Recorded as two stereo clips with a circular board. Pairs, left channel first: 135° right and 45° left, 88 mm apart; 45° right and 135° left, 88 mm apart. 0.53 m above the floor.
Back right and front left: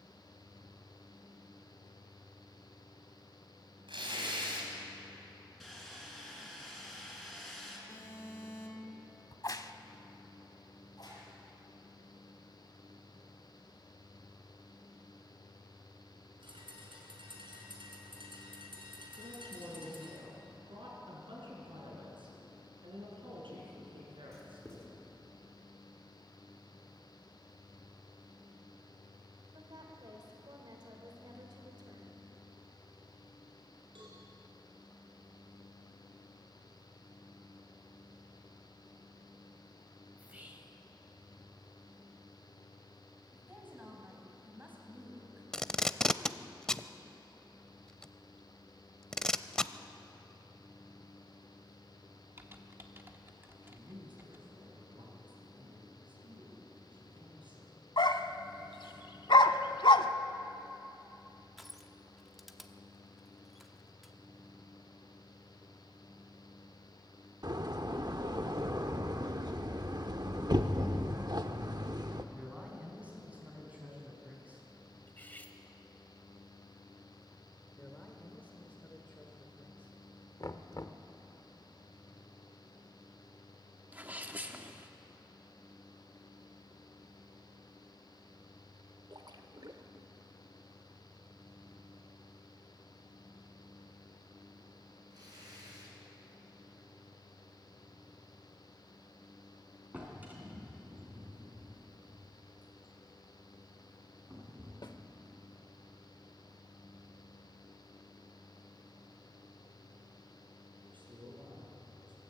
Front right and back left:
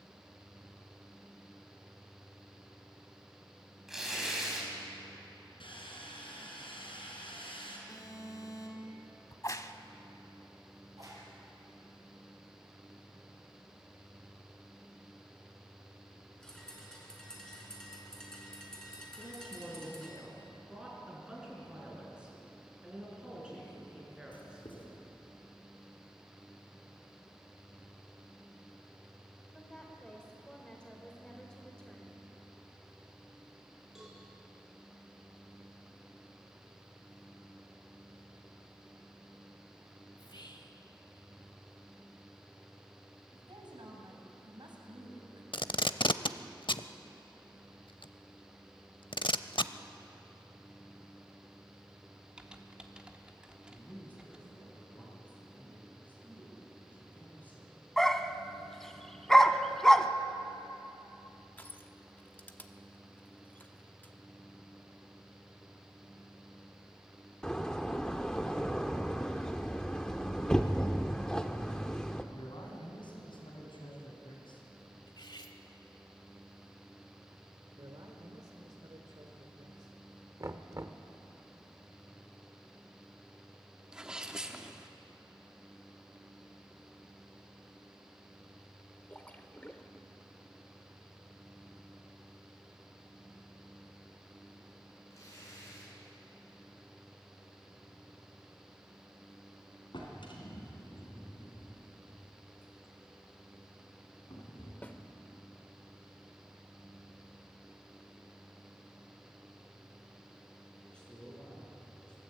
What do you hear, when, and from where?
3.9 s tearing paper: 50° left, 3.5 m
5.6 s sawing: 45° right, 4.5 m
7.9 s an alarm: 80° right, 3 m
9.3 s a crack: 95° right, 0.9 m
10.8 s a crack: 175° right, 5 m
16.4 s a bird: 40° left, 3.5 m
19.2 s a woman speaking: 55° left, 5.5 m
24.3 s writing: 50° right, 4.5 m
29.5 s a woman speaking: 35° left, 2 m
34.0 s a cowbell: 55° left, 5 m
40.2 s whispering: 25° right, 2.5 m
43.3 s a woman speaking: 110° left, 4 m
45.5 s tape being pulled: 55° right, 0.5 m
52.4 s typing on a keyboard: 70° left, 1.1 m
53.7 s a man speaking: 25° left, 6.5 m
58.0 s a dog barking: 130° right, 0.9 m
61.6 s crushing: 40° right, 1.0 m
67.4 s a door slam: 35° left, 0.8 m
72.3 s a man speaking: 30° right, 4.5 m
75.1 s cutlery clinking: 65° right, 1.4 m
77.8 s a man speaking: 160° left, 1.6 m
80.4 s knocking: 175° right, 0.8 m
83.9 s a sneeze: 70° left, 0.7 m
89.1 s a splash: 30° left, 1.1 m
95.1 s tearing paper: 5° left, 6 m
99.9 s a drawer: 25° right, 3.5 m
104.8 s a snare drum: 115° right, 1.0 m
110.8 s a man speaking: 35° left, 7.5 m